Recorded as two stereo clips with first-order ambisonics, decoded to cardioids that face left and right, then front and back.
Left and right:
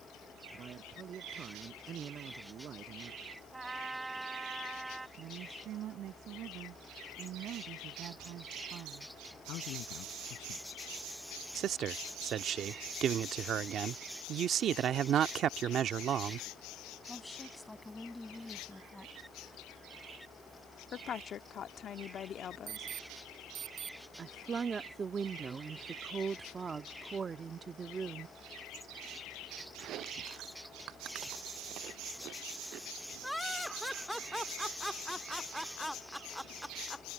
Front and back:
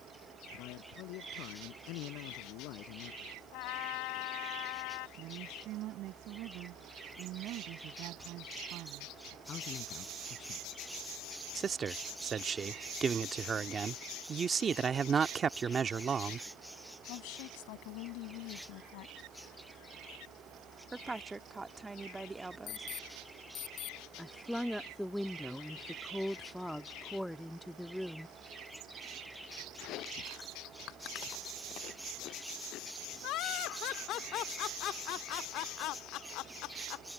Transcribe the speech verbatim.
I have plenty of time and any amount of light in that. When the streamlet makes a river, you know there's a bad time to fire. How can I help? Sister, said she, giving it to her again, you see that I have not kept your measure long. Love shakes like a windy reed, my heart. Kirkpatrick caught Tiny by the elbows. I flung up the window and the cold fog poured into the room.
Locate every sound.
0.5 s a man speaking: 30° right
3.5 s a trumpet: 10° right
5.2 s a woman speaking: 140° right
9.5 s a man speaking: 55° left
11.6 s a man speaking: 120° right
17.1 s a woman speaking: 5° left
20.9 s a woman speaking: 105° left
22.7 s an alarm: 40° right
24.2 s a woman speaking: 80° right
29.8 s chewing: 40° right
33.2 s laughter: straight ahead